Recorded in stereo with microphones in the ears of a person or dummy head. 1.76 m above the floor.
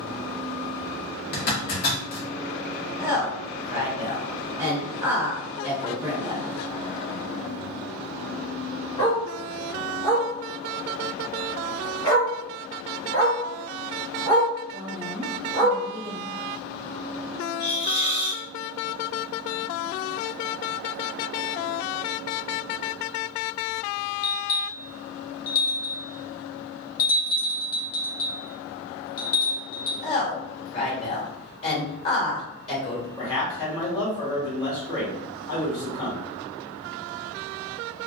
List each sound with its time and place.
1.3 s a zipper: 55° left (ahead or behind), 1.3 m
3.0 s a woman speaking: 15° right (ahead or behind), 0.8 m
9.0 s a dog barking: 30° left (ahead or behind), 1.7 m
14.7 s a woman speaking: 20° right (ahead or behind), 0.5 m
17.6 s a hiss: 30° left (ahead or behind), 1.0 m
24.2 s a bell: 55° left (ahead or behind), 1.3 m
30.0 s a woman speaking: 35° left (ahead or behind), 1.9 m
33.2 s a man speaking: 30° left (ahead or behind), 1.8 m